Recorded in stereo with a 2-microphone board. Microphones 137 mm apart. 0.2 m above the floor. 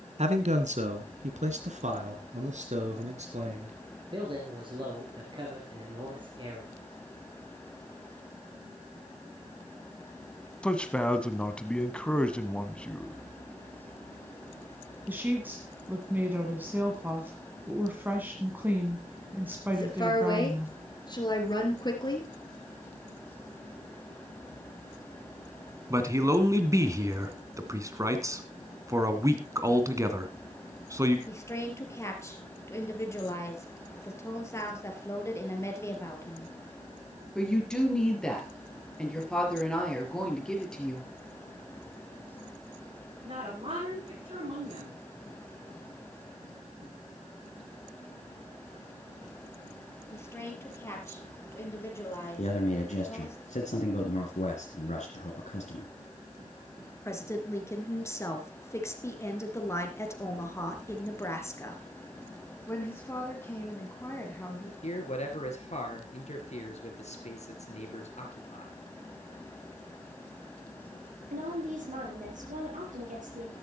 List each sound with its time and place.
0.2 s a man speaking: 55° right (ahead or behind), 1.7 m
4.1 s a man speaking: 35° right (ahead or behind), 3 m
10.6 s a man speaking: 10° left (ahead or behind), 1.3 m
15.1 s a woman speaking: 15° right (ahead or behind), 1.8 m
19.7 s a woman speaking: 30° left (ahead or behind), 3.5 m
25.9 s a man speaking: 20° right (ahead or behind), 1.8 m
31.3 s a woman speaking: 20° left (ahead or behind), 3.5 m
37.4 s a woman speaking: 5° left (ahead or behind), 4 m
43.2 s a woman speaking: 50° right (ahead or behind), 7.5 m
50.1 s a woman speaking: 20° left (ahead or behind), 5.5 m
52.4 s a man speaking: 60° left (ahead or behind), 2.5 m
57.0 s a woman speaking: 20° left (ahead or behind), 3 m
62.7 s a woman speaking: 15° left (ahead or behind), 1.8 m
64.8 s a man speaking: 55° left (ahead or behind), 3.5 m
71.3 s a woman speaking: 70° right (ahead or behind), 5 m